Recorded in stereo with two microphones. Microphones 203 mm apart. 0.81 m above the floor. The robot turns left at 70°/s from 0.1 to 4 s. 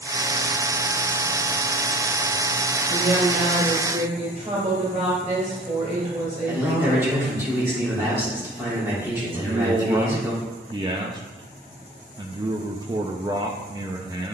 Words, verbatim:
The young man is bringing trouble in office for H one C. I'd like that return from two weeks leave of absence to find my patrons that arrived three days ago. He asked, and drew a report of rock near at hand.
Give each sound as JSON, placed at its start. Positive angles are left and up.
{"t": 2.9, "sound": "a woman speaking", "azimuth_deg": 55, "distance_m": 3.0}
{"t": 6.5, "sound": "a man speaking", "side_deg": -10, "distance_m": 2.0}
{"t": 9.3, "sound": "a man speaking", "side_deg": -20, "distance_m": 0.5}